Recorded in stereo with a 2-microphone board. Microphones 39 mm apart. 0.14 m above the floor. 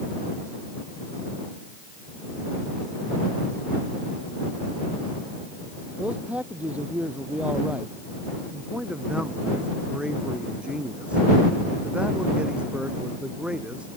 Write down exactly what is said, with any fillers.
Those packages of yours will be all right. In point of number, bravery and genius, the Battle of Gettysburg was the greatest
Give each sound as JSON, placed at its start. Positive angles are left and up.
{"t": 6.0, "sound": "a man speaking", "side_deg": -35}
{"t": 8.5, "sound": "a man speaking", "side_deg": -30}